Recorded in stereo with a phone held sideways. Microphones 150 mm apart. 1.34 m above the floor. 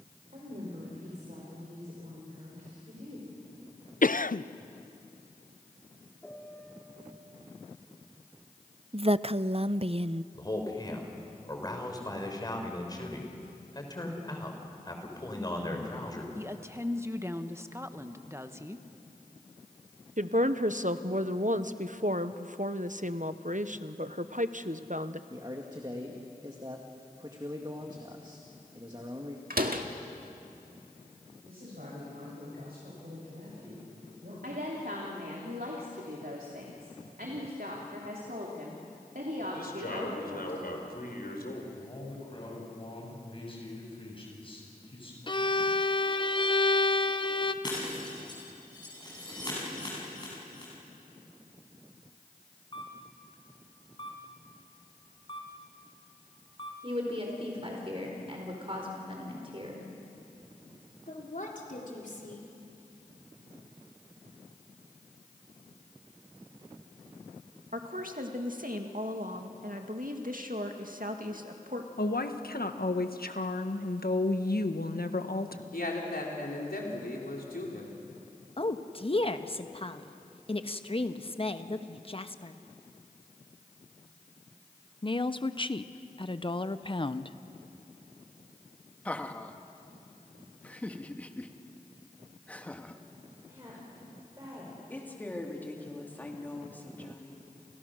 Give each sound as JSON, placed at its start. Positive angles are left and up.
{"t": 0.3, "sound": "a woman speaking", "side_deg": -55, "distance_m": 5.0}
{"t": 4.0, "sound": "a cough", "side_deg": 60, "distance_m": 0.6}
{"t": 6.2, "sound": "a piano", "side_deg": 10, "distance_m": 2.5}
{"t": 8.9, "sound": "a woman speaking", "side_deg": -40, "distance_m": 0.5}
{"t": 10.3, "sound": "a man speaking", "side_deg": 25, "distance_m": 4.5}
{"t": 16.4, "sound": "a woman speaking", "side_deg": -15, "distance_m": 1.2}
{"t": 20.2, "sound": "a woman speaking", "side_deg": -55, "distance_m": 1.0}
{"t": 25.3, "sound": "a man speaking", "side_deg": -30, "distance_m": 2.0}
{"t": 29.5, "sound": "a door slam", "side_deg": -70, "distance_m": 1.8}
{"t": 31.5, "sound": "a man speaking", "side_deg": -80, "distance_m": 8.5}
{"t": 34.4, "sound": "a woman speaking", "side_deg": -70, "distance_m": 3.0}
{"t": 39.5, "sound": "a man speaking", "side_deg": 75, "distance_m": 5.0}
{"t": 41.7, "sound": "a man speaking", "side_deg": 35, "distance_m": 7.5}
{"t": 45.3, "sound": "a violin", "side_deg": 30, "distance_m": 0.8}
{"t": 47.6, "sound": "breaking glass", "side_deg": 30, "distance_m": 7.5}
{"t": 52.7, "sound": "a camera shutter", "side_deg": 30, "distance_m": 4.0}
{"t": 56.8, "sound": "a woman speaking", "side_deg": -35, "distance_m": 4.0}
{"t": 61.1, "sound": "a woman speaking", "side_deg": 55, "distance_m": 4.5}
{"t": 67.7, "sound": "a woman speaking", "side_deg": -60, "distance_m": 2.0}
{"t": 72.0, "sound": "a woman speaking", "side_deg": 75, "distance_m": 1.6}
{"t": 75.7, "sound": "a man speaking", "side_deg": 75, "distance_m": 4.0}
{"t": 78.6, "sound": "a woman speaking", "side_deg": 35, "distance_m": 1.2}
{"t": 85.0, "sound": "a woman speaking", "side_deg": 35, "distance_m": 0.9}
{"t": 89.0, "sound": "laughter", "side_deg": 10, "distance_m": 1.6}
{"t": 93.5, "sound": "a woman speaking", "side_deg": -25, "distance_m": 5.5}
{"t": 94.9, "sound": "a woman speaking", "side_deg": 10, "distance_m": 3.5}